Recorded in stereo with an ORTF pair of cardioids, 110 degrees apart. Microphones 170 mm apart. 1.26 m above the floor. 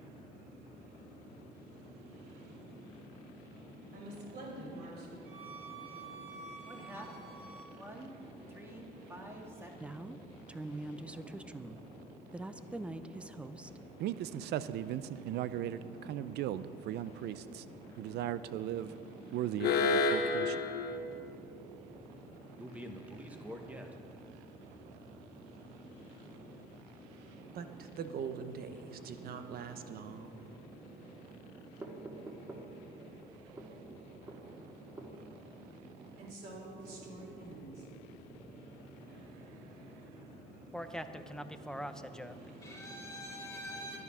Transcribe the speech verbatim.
I'm a splendid marksman. What half? One, three, five, seven. Now, turn we unto Sir Tristram, that ask the knight his host. To meet this necessity, Vincent inaugurated a kind of guild for young priests who desired to live worthy of their vocation. You'll be in the police court yet. But the golden days did not last long. And so the story ends. Poor captive cannot be far off, said Joe.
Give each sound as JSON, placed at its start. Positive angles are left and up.
{"t": 3.9, "sound": "a woman speaking", "azimuth_deg": -70, "distance_m": 5.5}
{"t": 5.2, "sound": "a violin", "azimuth_deg": -35, "distance_m": 1.5}
{"t": 6.7, "sound": "a man speaking", "azimuth_deg": -15, "distance_m": 2.5}
{"t": 9.8, "sound": "a woman speaking", "azimuth_deg": -5, "distance_m": 0.6}
{"t": 14.0, "sound": "a man speaking", "azimuth_deg": -70, "distance_m": 0.5}
{"t": 19.6, "sound": "an alarm", "azimuth_deg": 65, "distance_m": 1.0}
{"t": 22.6, "sound": "a man speaking", "azimuth_deg": -10, "distance_m": 1.3}
{"t": 27.6, "sound": "a woman speaking", "azimuth_deg": -55, "distance_m": 0.9}
{"t": 31.8, "sound": "knocking", "azimuth_deg": -20, "distance_m": 1.9}
{"t": 36.1, "sound": "a woman speaking", "azimuth_deg": -55, "distance_m": 4.0}
{"t": 40.7, "sound": "a man speaking", "azimuth_deg": 5, "distance_m": 0.6}
{"t": 42.6, "sound": "a violin", "azimuth_deg": 15, "distance_m": 2.5}